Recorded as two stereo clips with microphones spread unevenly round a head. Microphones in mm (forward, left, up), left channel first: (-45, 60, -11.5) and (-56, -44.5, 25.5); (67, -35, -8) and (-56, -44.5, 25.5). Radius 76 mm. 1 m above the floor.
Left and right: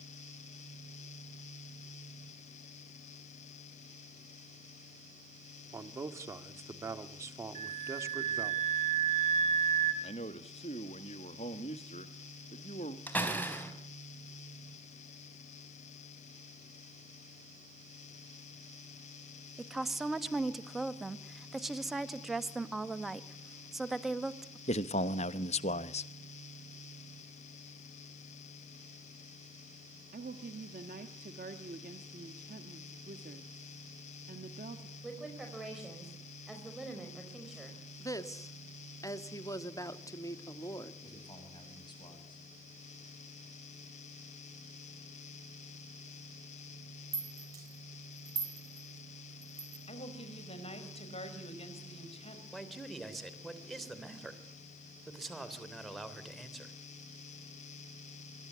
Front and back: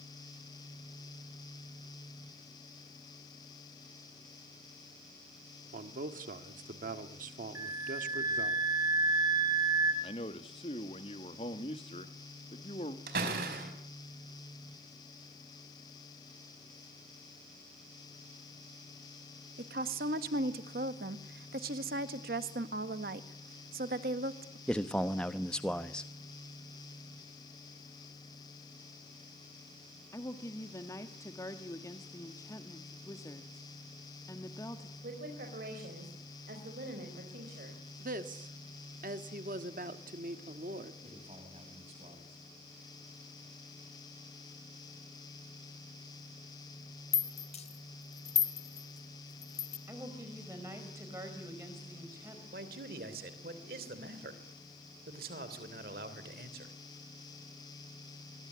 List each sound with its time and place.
5.7 s a man speaking: 160° right, 2.0 m
7.5 s a flute: 115° right, 6.5 m
10.0 s a man speaking: 55° left, 1.4 m
13.1 s a door slam: 160° left, 5 m
19.6 s a woman speaking: 170° left, 1.8 m
24.7 s a man speaking: 85° left, 0.9 m
30.1 s a woman speaking: 60° right, 1.5 m
35.0 s a woman speaking: straight behind, 4 m
38.0 s a woman speaking: 145° left, 1.7 m
41.0 s a man speaking: 130° left, 8 m
47.1 s a rattle: 35° right, 1.7 m
49.9 s a woman speaking: 110° left, 5 m
52.5 s a man speaking: 175° left, 3 m